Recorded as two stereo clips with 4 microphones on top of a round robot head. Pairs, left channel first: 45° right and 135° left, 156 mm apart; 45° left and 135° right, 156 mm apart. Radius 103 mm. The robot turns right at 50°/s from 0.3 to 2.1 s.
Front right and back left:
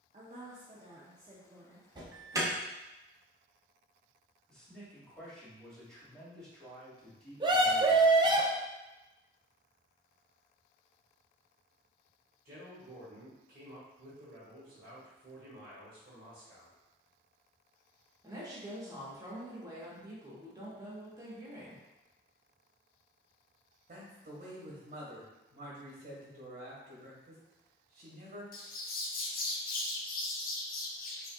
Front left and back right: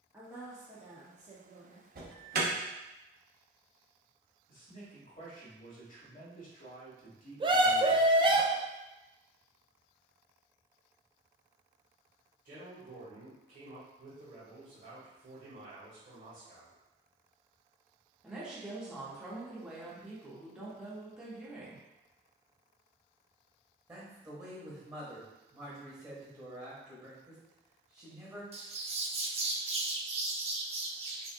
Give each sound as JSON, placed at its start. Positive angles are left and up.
{"t": 0.1, "sound": "a woman speaking", "azimuth_deg": 150, "distance_m": 0.9}
{"t": 1.9, "sound": "an alarm", "azimuth_deg": -160, "distance_m": 1.0}
{"t": 4.5, "sound": "a man speaking", "azimuth_deg": 40, "distance_m": 2.0}
{"t": 7.4, "sound": "a scream", "azimuth_deg": -175, "distance_m": 0.8}
{"t": 12.4, "sound": "a man speaking", "azimuth_deg": -170, "distance_m": 1.8}
{"t": 18.2, "sound": "a woman speaking", "azimuth_deg": 145, "distance_m": 1.1}
{"t": 23.9, "sound": "a man speaking", "azimuth_deg": 160, "distance_m": 1.2}
{"t": 28.5, "sound": "a bird", "azimuth_deg": -80, "distance_m": 0.6}